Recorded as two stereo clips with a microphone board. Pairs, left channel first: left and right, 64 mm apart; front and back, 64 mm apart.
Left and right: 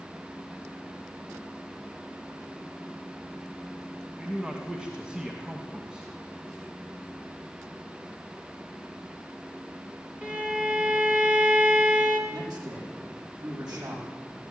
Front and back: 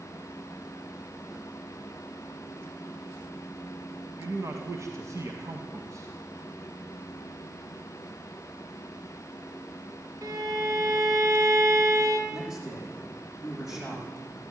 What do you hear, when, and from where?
4.2 s a man speaking: 165° right, 1.9 m
10.2 s a violin: 165° right, 2.5 m
12.3 s a man speaking: 100° right, 8.5 m